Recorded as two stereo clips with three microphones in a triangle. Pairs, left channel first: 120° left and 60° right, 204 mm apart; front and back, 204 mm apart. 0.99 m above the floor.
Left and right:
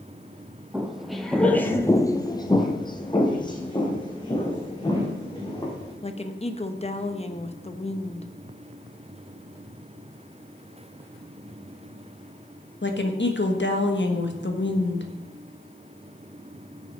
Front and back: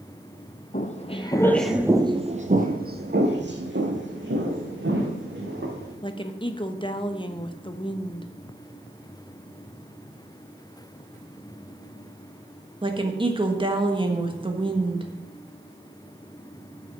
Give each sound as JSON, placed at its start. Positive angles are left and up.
{"t": 0.7, "sound": "footsteps", "azimuth_deg": 25, "distance_m": 1.3}
{"t": 6.0, "sound": "a woman speaking", "azimuth_deg": 65, "distance_m": 0.9}
{"t": 12.8, "sound": "a woman speaking", "azimuth_deg": 115, "distance_m": 1.5}